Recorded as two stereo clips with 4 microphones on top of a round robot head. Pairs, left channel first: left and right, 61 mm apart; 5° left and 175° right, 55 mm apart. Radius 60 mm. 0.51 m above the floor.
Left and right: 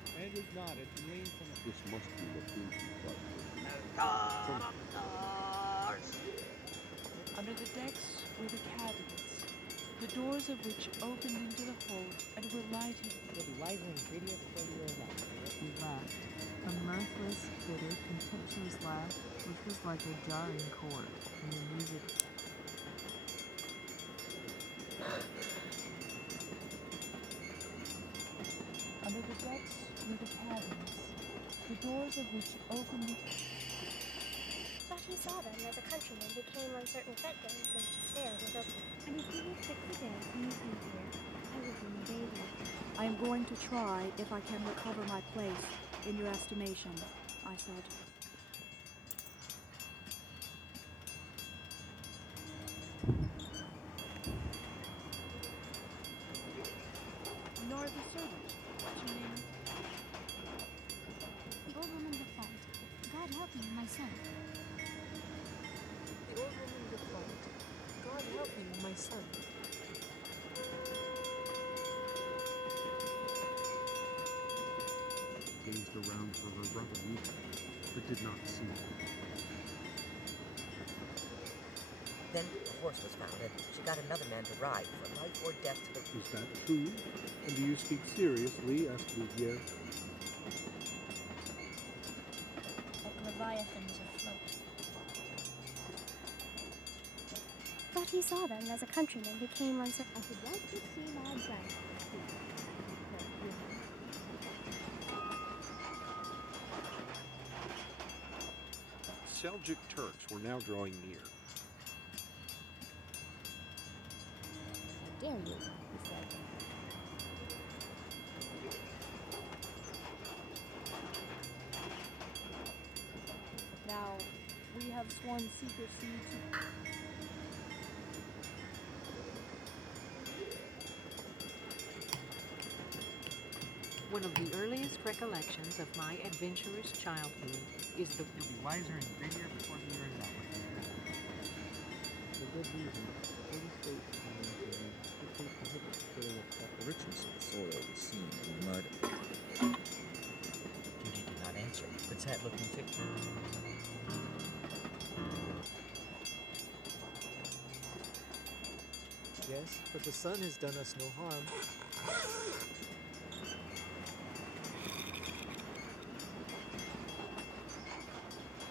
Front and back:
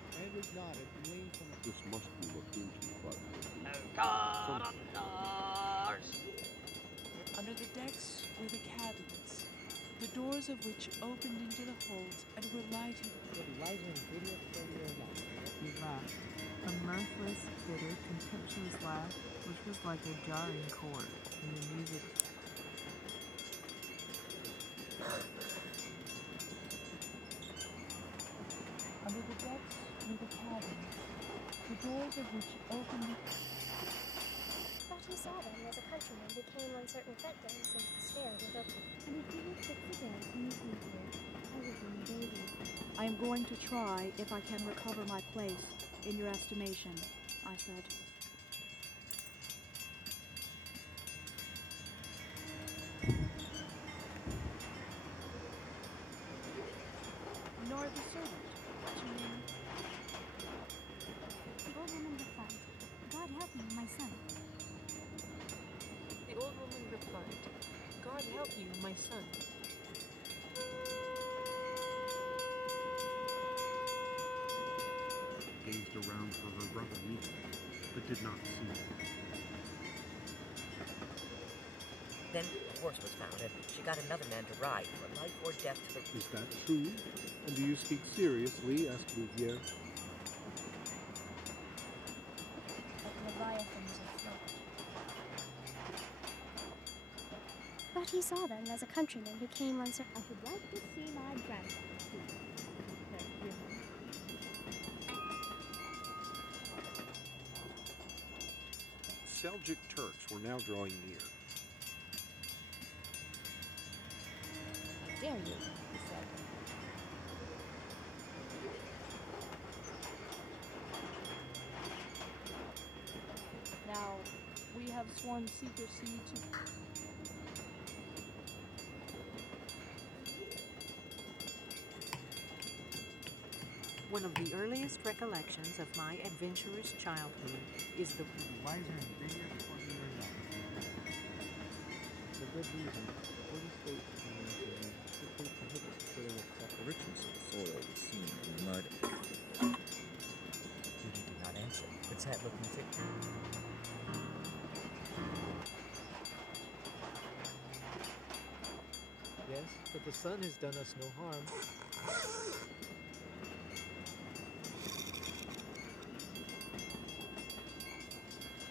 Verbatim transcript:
Andrew nodded and leaned from the... This must be Lafuji platform. Come upstairs! Under the decks were the cabins, the doors of which opened into the hold and were lighted. He laughed, a mirthless, bitter, contemptuous laugh which was like a jarring chord in the music. Under the decks were the cabins, the doors of which opened... I thought you saw them as a countryman who came on certain fete days and stared with open... And if you would fix a day to meet me here, I would bring a baby. I am going to try if I can recover my place in your estimation, I said. Nor the servant. What do you mean? The old woman defunct. God help me, my son. The old woman defunct. God help you, my son. Gazed around for her brother Mika, but did not see him. Then a horse was found, and she got another man to ride for life or death to the... Is that true? And do you speak seriously, asked Lugier? Like leviathans afloat. Thought he saw them as a countryman who came on certain... I would like to see my grandfather too. Seljuk Turks were now drawing near. How dare you, he said. Now, we have sworn secrecy to... One of the earliest recollections of my adventurous childhood is the... To be wiser and bigger before the year is out. For good reason, forty states strictly prohibit killing of crop. The richness of the soil was seen in the mud. Judy did not answer, but sat looking fixed. Yes, but the sun has done us no harm.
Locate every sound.
0.1 s a man speaking: 25° left
1.6 s a man speaking: 140° left
3.6 s singing: 130° left
7.3 s a woman speaking: 60° right
13.3 s a man speaking: 155° right
15.6 s a woman speaking: 55° left
22.2 s a pop: 170° left
25.0 s breathing: 165° left
29.0 s a woman speaking: 65° right
33.3 s a hiss: 170° left
34.9 s a woman speaking: 25° right
37.6 s a chime: 35° left
39.1 s a woman speaking: 15° left
43.0 s a woman speaking: 135° right
49.1 s a dropped coin: 50° left
53.0 s breathing: 45° left
57.6 s a woman speaking: 140° left
61.7 s a woman speaking: 115° right
66.3 s a woman speaking: 125° left
70.5 s a flute: 75° left
75.5 s a man speaking: 65° left
82.3 s a man speaking: 60° left
86.1 s a man speaking: 140° left
93.0 s a woman speaking: 175° left
98.0 s a woman speaking: 80° right
100.1 s a woman speaking: 55° left
105.1 s a guitar: 130° left
109.2 s a man speaking: 145° right
115.0 s a woman speaking: 110° left
123.8 s a woman speaking: 130° left
126.5 s a clap: 20° right
132.1 s typing on a keyboard: 85° right
134.1 s a woman speaking: 155° left
138.4 s a man speaking: 10° right
142.4 s a man speaking: 80° left
146.8 s a man speaking: 50° left
149.0 s a toilet flushing: 150° right
151.0 s a man speaking: 170° left
152.9 s a piano: 155° left
159.5 s a man speaking: 65° right
161.5 s a zipper: 145° right
164.7 s a whoosh: 160° right